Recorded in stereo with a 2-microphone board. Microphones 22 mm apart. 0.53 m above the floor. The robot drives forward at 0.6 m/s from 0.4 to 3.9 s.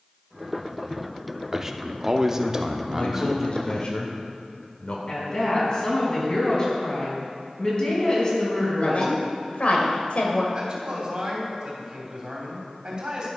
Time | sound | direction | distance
1.5 | a man speaking | 20° right (ahead or behind) | 0.9 m
2.9 | a man speaking | 55° left (ahead or behind) | 2 m
5.1 | a woman speaking | 35° left (ahead or behind) | 4.5 m
8.8 | a woman speaking | 65° left (ahead or behind) | 2 m
10.5 | a man speaking | 35° right (ahead or behind) | 3 m